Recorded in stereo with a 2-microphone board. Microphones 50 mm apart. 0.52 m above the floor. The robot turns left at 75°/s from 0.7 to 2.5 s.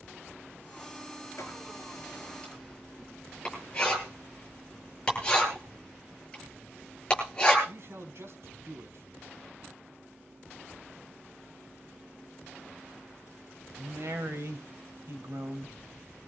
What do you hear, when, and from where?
1.4 s writing: 80° left, 9.5 m; by 7.6 s 15° left (ahead or behind), 9.5 m
7.7 s a man speaking: 60° right (ahead or behind), 3.5 m
13.8 s a woman speaking: 70° right (ahead or behind), 2.5 m